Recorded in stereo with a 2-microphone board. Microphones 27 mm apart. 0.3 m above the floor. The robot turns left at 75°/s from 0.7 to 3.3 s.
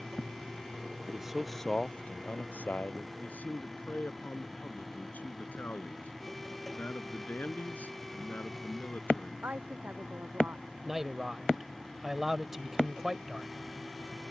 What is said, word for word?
It is so soft and unexcited. They seem to prey upon the public in two battalions, that of the dandies and that of the military. I think I will go abroad. Night arrived. I allowed it to become quite dark.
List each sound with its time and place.
1.1 s a man speaking: 150° right; by 3.1 s 60° left
3.2 s a man speaking: 70° left (ahead or behind)
9.4 s a woman speaking: 70° right (ahead or behind)
10.8 s a man speaking: 10° right (ahead or behind)